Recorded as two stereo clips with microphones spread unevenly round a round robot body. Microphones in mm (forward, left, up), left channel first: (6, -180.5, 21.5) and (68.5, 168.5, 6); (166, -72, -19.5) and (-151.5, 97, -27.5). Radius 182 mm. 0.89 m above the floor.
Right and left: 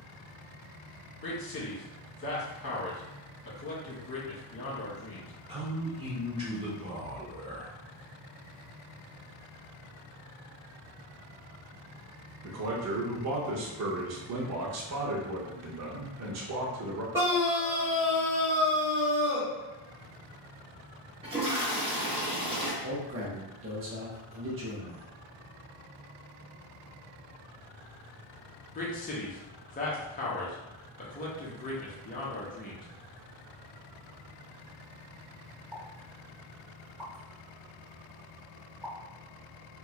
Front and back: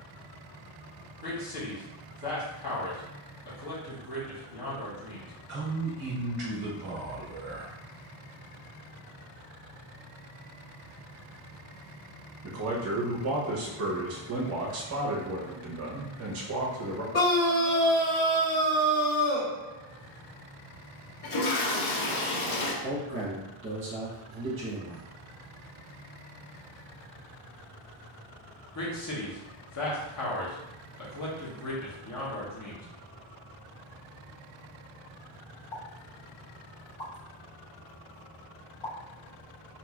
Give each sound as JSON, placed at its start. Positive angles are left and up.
{"t": 1.2, "sound": "a man speaking", "azimuth_deg": -50, "distance_m": 1.5}
{"t": 5.5, "sound": "a man speaking", "azimuth_deg": 135, "distance_m": 0.5}
{"t": 12.4, "sound": "a man speaking", "azimuth_deg": 110, "distance_m": 0.6}
{"t": 17.1, "sound": "a scream", "azimuth_deg": -5, "distance_m": 2.0}
{"t": 21.2, "sound": "a toilet flushing", "azimuth_deg": 5, "distance_m": 0.9}
{"t": 22.8, "sound": "a man speaking", "azimuth_deg": 115, "distance_m": 0.8}
{"t": 28.8, "sound": "a man speaking", "azimuth_deg": -40, "distance_m": 0.8}
{"t": 35.7, "sound": "a pop", "azimuth_deg": -5, "distance_m": 1.4}